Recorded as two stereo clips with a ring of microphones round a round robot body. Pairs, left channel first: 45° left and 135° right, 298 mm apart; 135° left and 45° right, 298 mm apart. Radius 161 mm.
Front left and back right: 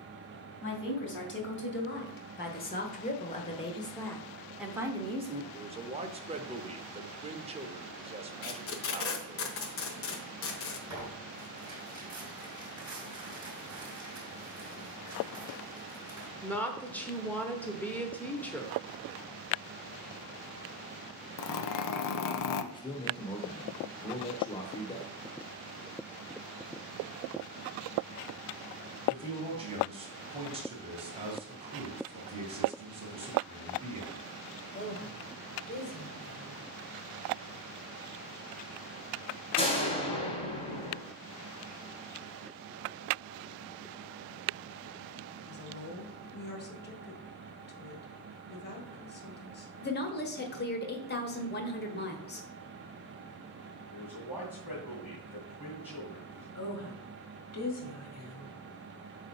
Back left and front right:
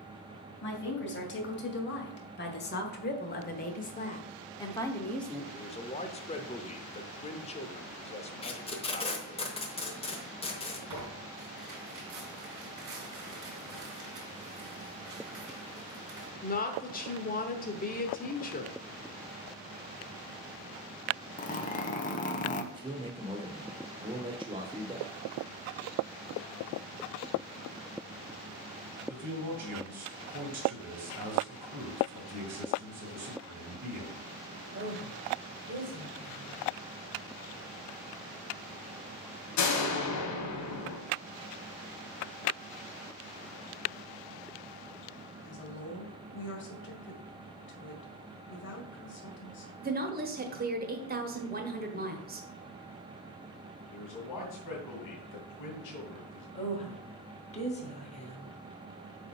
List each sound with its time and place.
0.6 s a woman speaking: 90° left, 2.5 m; by 5.4 s 135° right, 1.1 m
5.5 s a man speaking: straight behind, 0.9 m
8.4 s tape being pulled: 70° left, 1.1 m
10.9 s tearing paper: 60° right, 4 m
16.4 s a woman speaking: 125° left, 0.9 m
21.4 s a zipper: 70° left, 0.5 m
22.7 s a man speaking: straight ahead, 0.8 m
29.1 s a man speaking: 65° right, 3 m
34.7 s a woman speaking: 5° right, 1.5 m
39.6 s a door slam: 115° left, 1.5 m
45.5 s a woman speaking: 95° left, 1.8 m
49.8 s a woman speaking: 5° left, 1.4 m
53.9 s a man speaking: 125° left, 2.5 m
56.5 s a woman speaking: 70° left, 1.9 m